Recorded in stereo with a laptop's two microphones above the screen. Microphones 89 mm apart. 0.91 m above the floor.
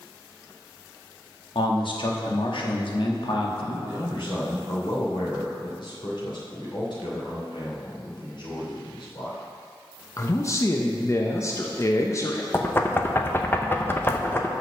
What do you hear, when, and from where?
1.6 s a man speaking: 65° left (ahead or behind), 1.2 m
3.8 s a man speaking: 60° left (ahead or behind), 3 m
10.2 s a man speaking: 30° left (ahead or behind), 0.6 m
12.5 s knocking: 25° left (ahead or behind), 0.7 m